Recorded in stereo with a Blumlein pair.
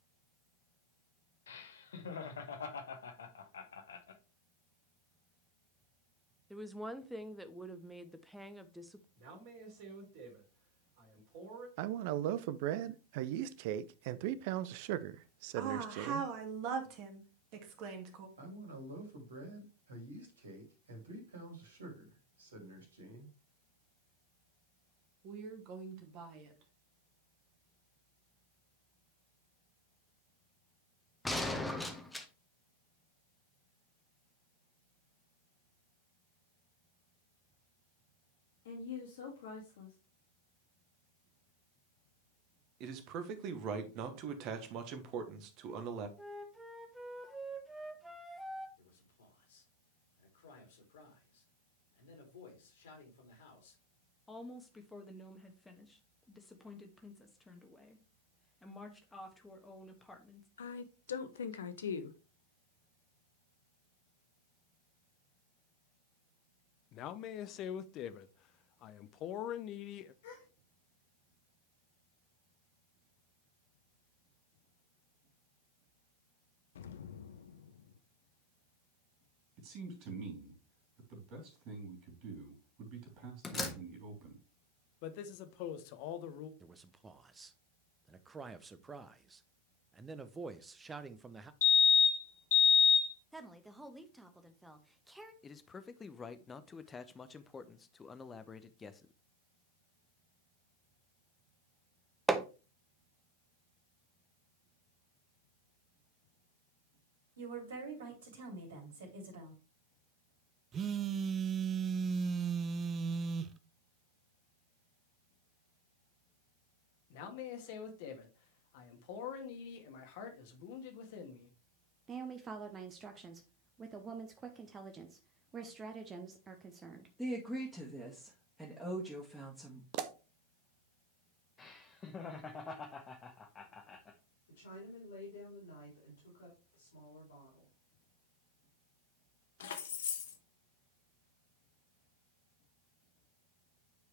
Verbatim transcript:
There was one thing that would have made the pang of disappointment. Now may I say with David, I am poor. I want a loaf of bread, a yeast cake, and three pounds of sugar, said ah, Nurse Jane. How I loved him, exclaimed Cole. I want a loaf of bread, a yeast cake, and three pounds of sugar, said Nurse Jane. We're going to buy it. And he is so priceless. It is perfectly right not to attach much importance to unelected. There was applause, and a cry of surprise, and then a voice shouting from the house. Almost before the gnome had finished, the disappointed princess turned away and marched off to her own apartment. I don't think I do. Now may I say with David, I am poor and needy. It seems to me that the best thing we could do would be to pass this in the open. But this is opposed to all the rules. There was applause, then a cry of surprise, and then a voice shouting from the house. Suddenly, the whole leaf toppled and fell. Karen... It is perfectly right not to attach much importance to unelaborated guesses. You were very right to tell me then, said Isabel. Now may I say with David, I am poor and needy, and my heart is wounded within me. Naomi followed my instructions with a woman's quick intelligence, where stratagems are concerned. They agreed to this, and Ojo found some... The Chinaman laid down the knife and took up a smaller bottle.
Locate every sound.
1.5 s laughter: 65° left, 1.2 m
6.5 s a woman speaking: 5° right, 0.9 m
9.2 s a man speaking: 50° right, 3 m
11.8 s a man speaking: 50° right, 0.6 m
15.6 s a woman speaking: 40° right, 1.8 m
18.4 s a man speaking: 70° right, 2.5 m
25.2 s a woman speaking: 40° right, 1.9 m
31.2 s a gunshot: 5° left, 1.1 m
38.6 s a woman speaking: 60° left, 2.5 m
42.8 s a man speaking: 40° right, 1.3 m
46.2 s a flute: 5° right, 1.0 m
48.8 s a man speaking: 60° left, 3 m
54.3 s a woman speaking: 10° left, 1.3 m
60.6 s a woman speaking: 65° left, 0.9 m
66.9 s a man speaking: 35° left, 0.6 m
70.2 s a gasp: 60° left, 3 m
76.8 s an explosion: 65° left, 0.5 m
79.6 s a man speaking: 40° right, 3.5 m
83.4 s a door slam: 15° left, 1.5 m
85.0 s a man speaking: 45° left, 1.0 m
86.6 s a man speaking: 15° right, 0.8 m
91.6 s a fire alarm: 60° left, 2.5 m
93.3 s a woman speaking: 5° right, 1.1 m
95.4 s a man speaking: 20° left, 0.6 m
102.3 s hammering: 10° right, 0.7 m
107.4 s a woman speaking: 60° right, 2.5 m
110.7 s a phone buzzing: 25° right, 0.5 m
117.1 s a man speaking: 50° left, 1.6 m
122.1 s a woman speaking: 20° right, 0.9 m
127.2 s a woman speaking: straight ahead, 1.7 m
129.9 s a pop: 45° right, 0.7 m
131.6 s laughter: 20° left, 1.0 m
134.5 s a woman speaking: 70° left, 3.5 m
139.6 s keys jangling: 65° left, 0.8 m